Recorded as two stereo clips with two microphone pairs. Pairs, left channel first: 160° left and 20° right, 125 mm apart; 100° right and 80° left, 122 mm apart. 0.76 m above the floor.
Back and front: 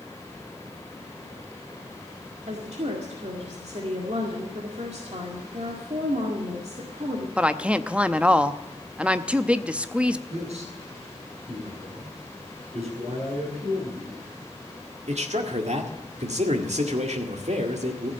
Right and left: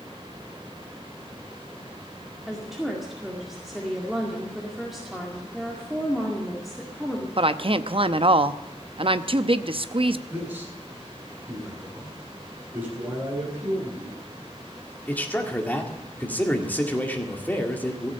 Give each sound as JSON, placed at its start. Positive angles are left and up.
{"t": 2.5, "sound": "a woman speaking", "azimuth_deg": -10, "distance_m": 2.0}
{"t": 7.4, "sound": "a woman speaking", "azimuth_deg": 55, "distance_m": 0.7}
{"t": 10.3, "sound": "a man speaking", "azimuth_deg": 5, "distance_m": 8.0}
{"t": 15.1, "sound": "a man speaking", "azimuth_deg": -25, "distance_m": 1.9}